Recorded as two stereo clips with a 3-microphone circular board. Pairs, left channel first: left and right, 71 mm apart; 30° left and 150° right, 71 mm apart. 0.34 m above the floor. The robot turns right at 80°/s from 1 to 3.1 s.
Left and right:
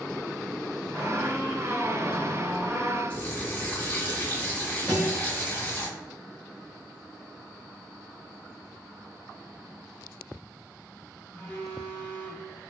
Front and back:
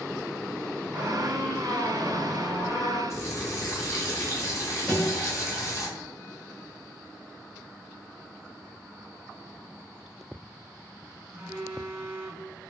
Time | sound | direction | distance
0.9 | a squeak | 150° left | 1.0 m
3.1 | a running tap | 40° left | 0.7 m
4.9 | a guitar | 80° left | 1.4 m
11.3 | a phone buzzing | 150° left | 1.1 m